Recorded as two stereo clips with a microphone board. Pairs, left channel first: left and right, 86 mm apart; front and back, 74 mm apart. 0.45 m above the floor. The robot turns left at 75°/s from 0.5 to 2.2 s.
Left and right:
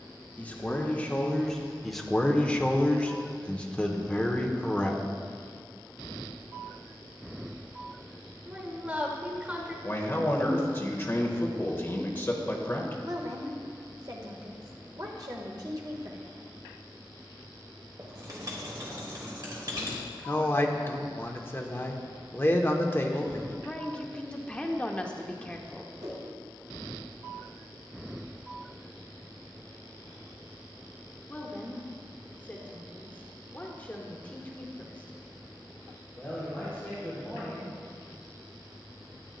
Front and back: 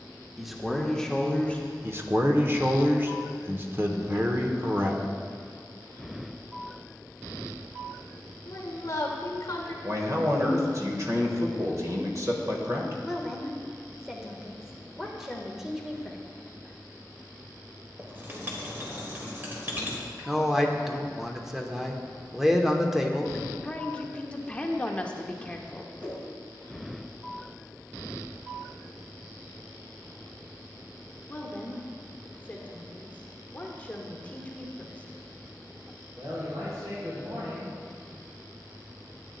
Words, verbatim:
He squared his shoulders, he squared his shoulders, and stood very erect. What a lovely contra- Why, how on earth do you train a football team except by practice? Well then, said Dimples, what shall you teach me first? No, I don't want it, says I. Lay it on the table. Frank, you can depend on us to be careful. Well then, said Dimples, what shall you teach me first? Well, you might say good morning.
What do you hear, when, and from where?
0.4 s a man speaking: 100° left, 1.0 m; by 1.6 s 15° left, 1.0 m
1.8 s a man speaking: 175° right, 0.8 m; by 5.0 s 155° left, 0.8 m
8.4 s a woman speaking: 20° right, 1.1 m
9.8 s a man speaking: 150° left, 1.3 m
13.1 s a woman speaking: 100° right, 1.3 m
18.0 s writing: 125° right, 1.7 m
20.3 s a man speaking: 100° left, 0.8 m
23.6 s a woman speaking: 40° left, 0.7 m
26.0 s a whoosh: 115° right, 3 m
31.3 s a woman speaking: 40° left, 1.1 m
36.2 s a man speaking: 165° left, 2.5 m